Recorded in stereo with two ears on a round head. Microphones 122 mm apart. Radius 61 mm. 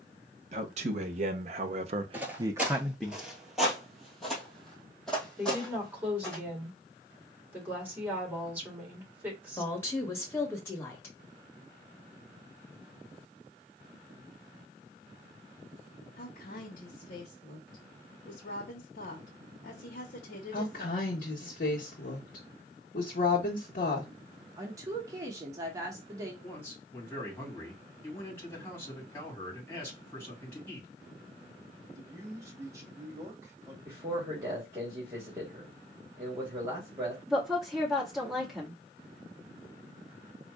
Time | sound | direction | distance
0.5 | a man speaking | 55° right (ahead or behind) | 1.1 m
2.1 | footsteps | 15° right (ahead or behind) | 1.2 m
5.4 | a woman speaking | 15° right (ahead or behind) | 2.5 m
9.6 | a woman speaking | 20° left (ahead or behind) | 2 m
16.2 | a woman speaking | 80° left | 1.2 m
20.5 | a woman speaking | 65° left (ahead or behind) | 1.3 m
24.6 | a woman speaking | 25° right (ahead or behind) | 1.0 m
26.4 | a man speaking | 15° left (ahead or behind) | 2.5 m
31.9 | a man speaking | 25° right (ahead or behind) | 2.5 m
33.8 | a man speaking | 30° right (ahead or behind) | 1.8 m
37.3 | a woman speaking | centre (ahead or behind) | 2.5 m